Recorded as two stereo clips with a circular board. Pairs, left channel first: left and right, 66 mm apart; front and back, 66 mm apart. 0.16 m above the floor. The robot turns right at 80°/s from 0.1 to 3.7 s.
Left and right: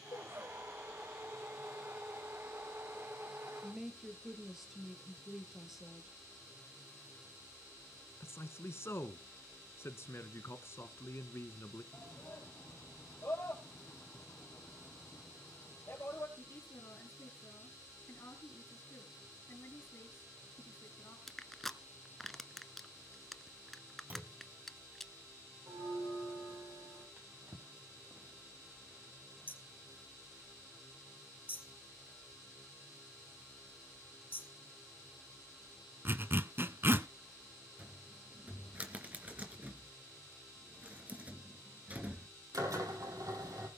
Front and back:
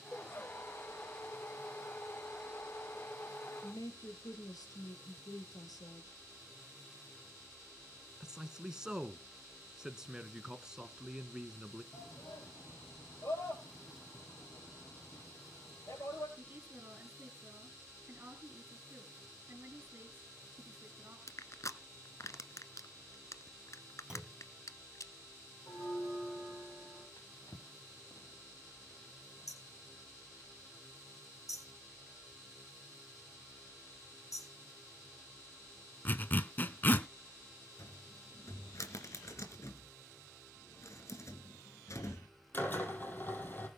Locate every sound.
0.1 s a cowbell: 75° left, 3.5 m; by 0.3 s 90° left, 3.5 m
3.6 s a woman speaking: 15° right, 4 m; by 6.2 s 5° right, 4 m
8.2 s a man speaking: 105° left, 1.4 m
11.9 s a shout: 40° left, 4.5 m
16.4 s a woman speaking: 130° left, 2.5 m
21.3 s crushing: 5° left, 1.0 m
24.1 s a clunk: 110° right, 1.1 m
25.7 s a bell: 70° right, 7 m
27.2 s a drawer: 35° right, 4 m
29.5 s hammering: 30° left, 6.5 m
36.0 s a zipper: 50° right, 0.7 m
37.8 s a cupboard door: 25° right, 2.5 m
42.5 s a drill: 60° right, 5 m